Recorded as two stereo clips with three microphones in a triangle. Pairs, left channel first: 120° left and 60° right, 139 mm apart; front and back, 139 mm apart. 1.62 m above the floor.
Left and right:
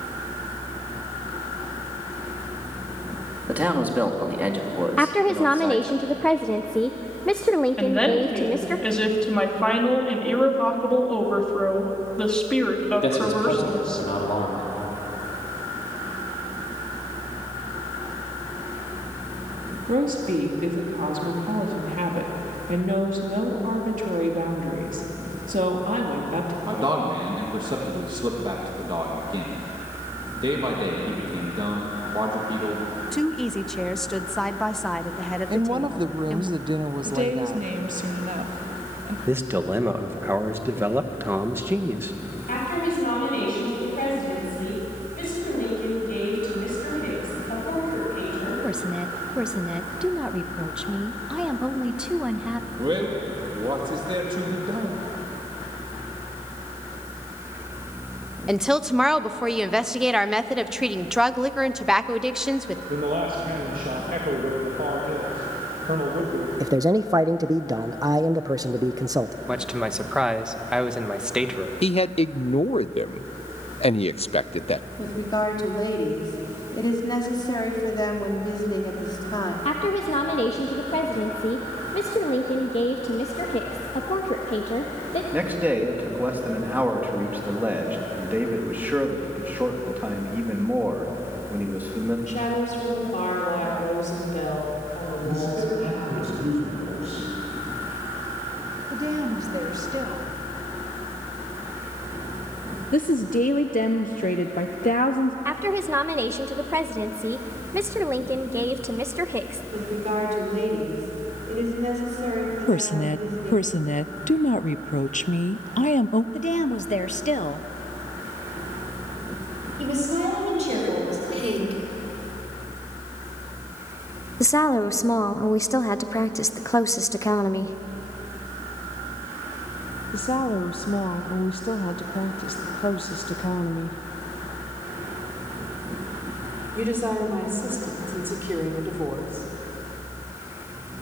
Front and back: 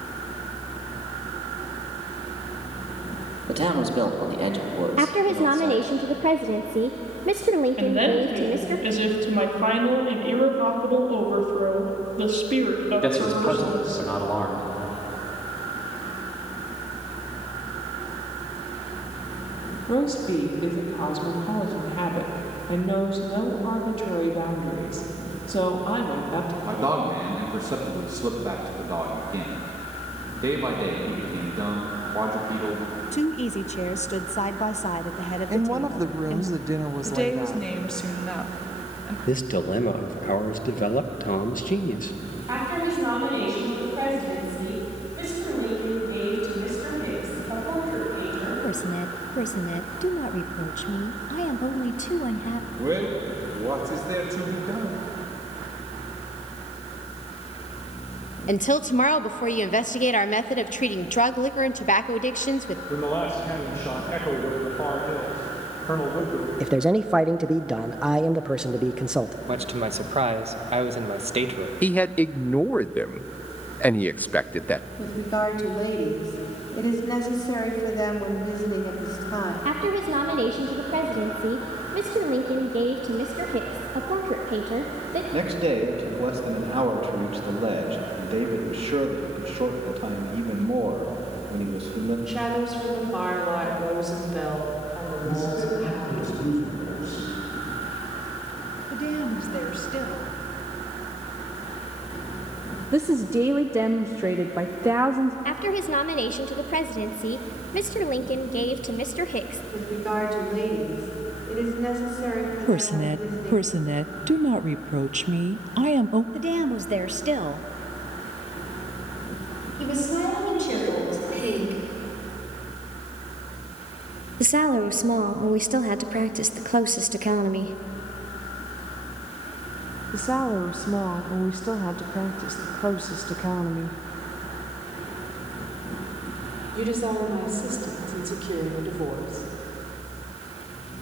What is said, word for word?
The town was built on the edge of woods. After his nomination to the presidency, Mister Lincoln gave to Mister As if to my final and irrevocable overthrow, the spirit of perverseness. Are not alarmed. Roast beef is a cosmopolitan habit and knows no arbitrary boundaries. So I went up to a dogman imperceptibly slipped back to the dog again. Day by day he became dumb, quadrupedal. Two easy chairs stood side by side at the head of the In table. In one of the rooms, the dinner was laid out. The day was named soon enough. This dilemma of ours developed Tom's genius. After his nomination to the presidency, Mister Lincoln gave to Mister Hicks, a portrait painter. Personette, Personette, do not reproach me. I am only too unhappy. Well, what is there to be done? Until tomorrow, before you investigate our method of treating drug, liquor, and tobacco addictions with... When the last cannon shot echoed over the far hills, Colonel Woodward... If there's any fighting to be done, I am the person to be consulted. Much to my surprise, I was in my stateroom. He had ignored them, and he expected that. With regard to ladies, it is necessary for them when visiting at this time. After his nomination to the presidency, Mister Lincoln gave to Mister Hicks, a portrait painter, that... Next day, it took less than an hour to reach the ledge, and David was sure that he could shorten the time even more when he was familiar. Shadows from the firelight rose and fell on the walls of the house. The dam is there still. This is daily demonstrated by thousands. After his nomination to the presidency, Mister Lincoln gave to Mister Hicks. With regard to ladies, it is necessary for Personette, Personette, do not reproach me. I am oh The dam was there still. He was smiling and cheerful as a pig. The salary was small, and we still had to practice the closest economy. The salary was small, and we still had to practice the closest economy. You desire my assistance in securing a divorce.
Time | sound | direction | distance
3.5 | a man speaking | 140° right | 3 m
5.0 | a woman speaking | 155° right | 0.9 m
7.8 | a woman speaking | 155° right | 3.5 m
13.0 | a man speaking | 80° left | 3 m
19.9 | a woman speaking | 45° right | 2.5 m
26.6 | a man speaking | 115° right | 2.5 m
33.1 | a woman speaking | 35° left | 1.0 m
35.5 | a woman speaking | 115° right | 1.0 m
37.0 | a woman speaking | 85° right | 2.5 m
39.3 | a man speaking | 15° left | 1.6 m
42.5 | a woman speaking | 115° left | 8 m
48.6 | a woman speaking | 25° left | 1.3 m
52.8 | a man speaking | 115° right | 2.5 m
58.5 | a woman speaking | 25° left | 0.9 m
62.9 | a man speaking | 70° right | 2.5 m
66.6 | a man speaking | 100° right | 0.6 m
69.5 | a man speaking | 145° right | 1.3 m
71.8 | a man speaking | 80° left | 0.5 m
75.0 | a woman speaking | 60° left | 3.5 m
79.7 | a woman speaking | 160° left | 1.7 m
85.3 | a man speaking | 135° right | 3.5 m
92.3 | a woman speaking | 95° left | 4.5 m
95.2 | a man speaking | 25° right | 7 m
98.9 | a woman speaking | straight ahead | 3 m
102.9 | a woman speaking | 110° left | 0.9 m
105.5 | a woman speaking | 10° left | 1.2 m
109.7 | a woman speaking | 95° right | 6 m
112.7 | a woman speaking | 150° left | 0.6 m
116.3 | a woman speaking | 150° left | 1.0 m
119.8 | a woman speaking | 25° right | 9 m
121.3 | a woman speaking | 105° right | 4.5 m
124.4 | a woman speaking | 170° right | 0.9 m
130.1 | a woman speaking | 80° left | 0.8 m
136.7 | a woman speaking | 135° right | 4.5 m